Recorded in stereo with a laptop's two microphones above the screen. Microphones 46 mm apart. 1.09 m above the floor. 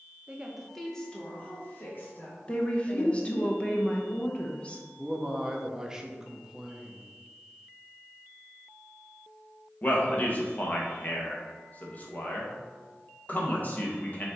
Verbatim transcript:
They got the feed store all fixed up. They And the refuse to new... obey my orders. Who am I that I should complain? "Well, it is fine hair," said the squire. "Come, let's see if we can't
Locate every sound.
0.3 s a woman speaking: 25° right (ahead or behind), 1.0 m; by 3.5 s 55° left (ahead or behind), 3 m
2.5 s a woman speaking: 25° left (ahead or behind), 0.8 m
5.0 s a man speaking: 10° right (ahead or behind), 0.8 m
9.8 s a man speaking: 35° left (ahead or behind), 1.7 m